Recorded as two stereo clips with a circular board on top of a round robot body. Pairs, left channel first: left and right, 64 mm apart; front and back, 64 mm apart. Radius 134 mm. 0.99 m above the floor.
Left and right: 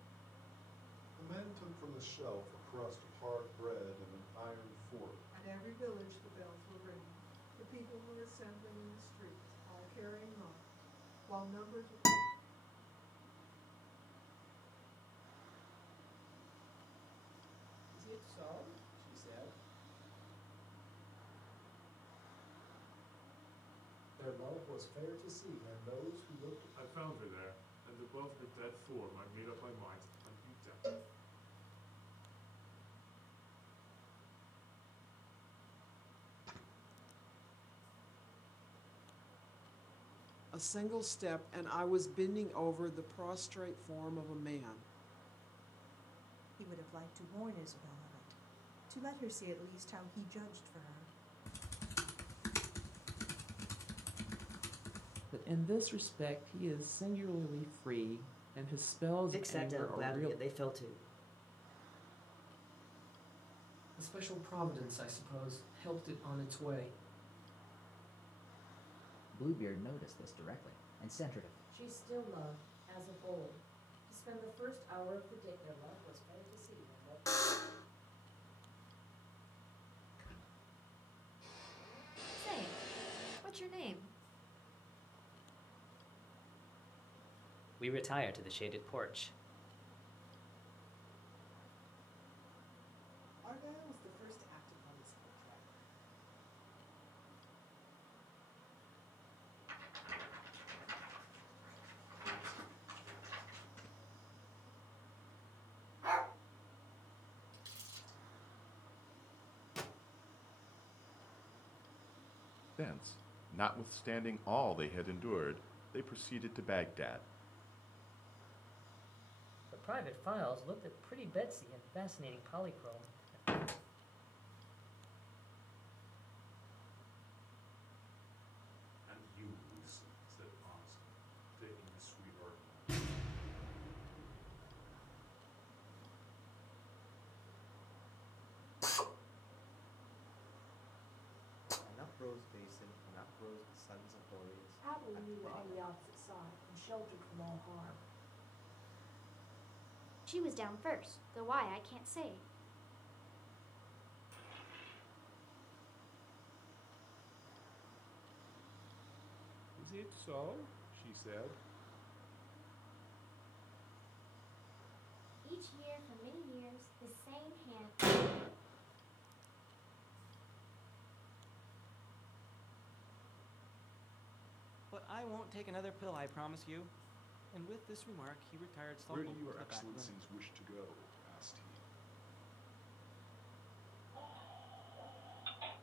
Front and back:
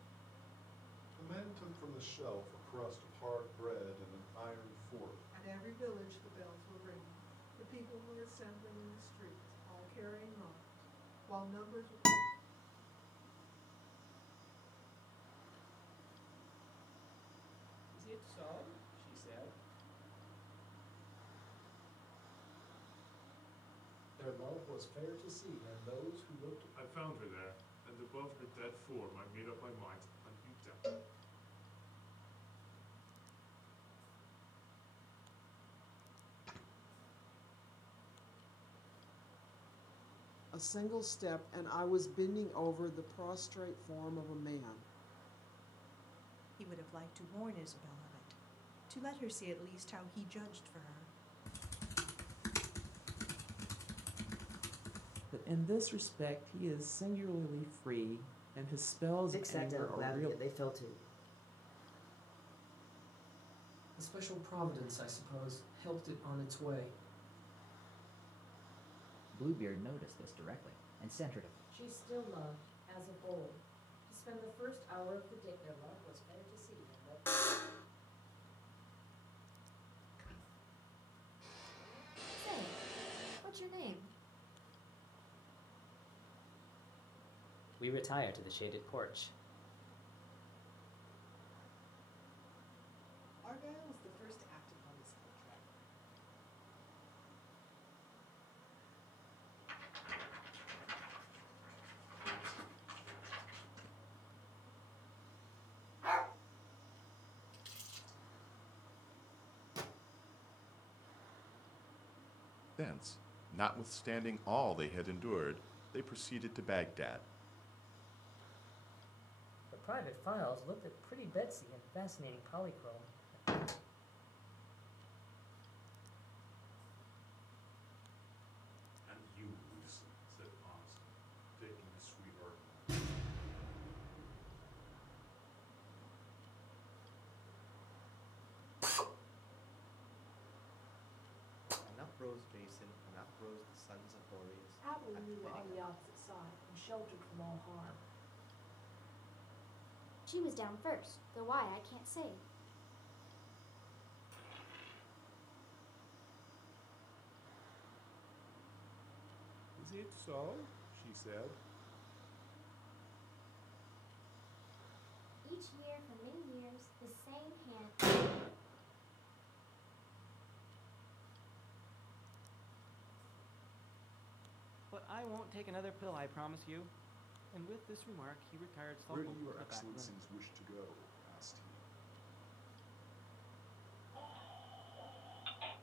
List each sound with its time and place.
1.2 s a man speaking: 120° right, 3.5 m; by 5.2 s 95° right, 5 m
5.3 s a woman speaking: 120° right, 3 m
12.1 s a guitar: 75° left, 1.2 m
17.9 s a man speaking: 80° right, 2 m
24.2 s a man speaking: 105° right, 5 m
26.8 s a man speaking: 90° right, 4 m
30.8 s a cowbell: 85° right, 4.5 m
36.5 s snoring: 85° right, 4 m
40.5 s a woman speaking: straight ahead, 0.5 m
46.6 s a woman speaking: 90° right, 0.9 m
51.5 s typing on a keyboard: 45° left, 0.6 m
55.3 s a woman speaking: 140° right, 0.7 m
59.3 s a man speaking: 5° left, 0.9 m
64.0 s a man speaking: 155° right, 1.9 m
69.3 s a man speaking: 120° left, 0.6 m
71.7 s a woman speaking: 120° right, 3.5 m
75.6 s a man speaking: 100° right, 3.5 m
77.3 s a buzzer: 55° left, 0.6 m
80.2 s a squeak: 85° left, 0.9 m
82.4 s a woman speaking: 170° right, 1.1 m
87.8 s a man speaking: 10° left, 0.6 m
93.4 s a woman speaking: 80° right, 3 m
99.7 s a rattle: 115° right, 3 m
103.8 s snoring: 150° left, 2 m
106.0 s a dog barking: 110° right, 3 m
107.5 s crumpling: 100° right, 5 m
109.8 s a gunshot: 175° left, 1.6 m
112.8 s a man speaking: 85° left, 0.6 m
119.7 s a man speaking: 20° right, 1.0 m
123.5 s a door slam: 35° left, 0.6 m
129.1 s a man speaking: 125° right, 4.5 m
132.9 s an explosion: 160° left, 2 m
138.8 s a drill: 125° left, 1.0 m
141.9 s a man speaking: 95° left, 1.3 m
144.8 s a woman speaking: 110° right, 5 m
150.3 s a woman speaking: 10° right, 0.7 m
154.3 s a dropped coin: 135° right, 1.7 m
159.8 s a man speaking: 140° right, 0.7 m
165.4 s a woman speaking: 140° right, 1.4 m
168.0 s a door slam: 135° right, 1.3 m
174.9 s a man speaking: 165° left, 0.7 m
179.1 s a man speaking: 160° right, 0.9 m
184.2 s a baby crying: 110° right, 2.5 m